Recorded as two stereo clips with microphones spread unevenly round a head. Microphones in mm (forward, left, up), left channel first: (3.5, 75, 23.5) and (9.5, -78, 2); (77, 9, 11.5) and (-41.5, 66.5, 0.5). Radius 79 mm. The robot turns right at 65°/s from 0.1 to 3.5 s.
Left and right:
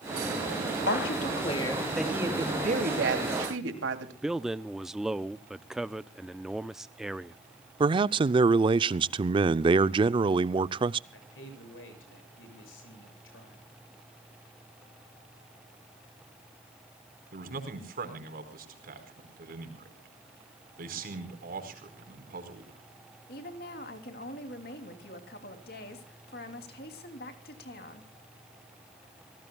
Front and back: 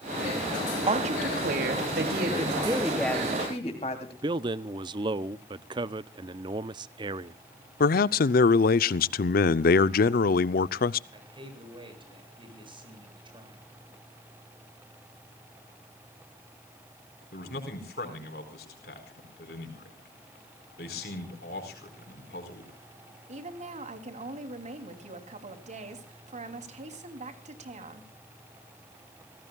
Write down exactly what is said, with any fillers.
Archer declared that he had been very badly treated by the... The building was low but covered an enormous area. Perhaps in their relations to men, they are generally more trustworthy. There was nothing threatening about this detachment, at any rate. They seemed awestricken and puzzled. Even now, I can only remain with you a couple of days, for I must hasten back to town.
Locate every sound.
0.9 s a woman speaking: 105° left, 3 m; by 4.1 s 80° right, 3 m
4.2 s a man speaking: 170° left, 0.5 m
7.8 s a man speaking: 25° right, 0.6 m
11.1 s a man speaking: 100° left, 7.5 m
17.3 s a man speaking: 55° right, 4.5 m
23.3 s a woman speaking: 120° left, 3 m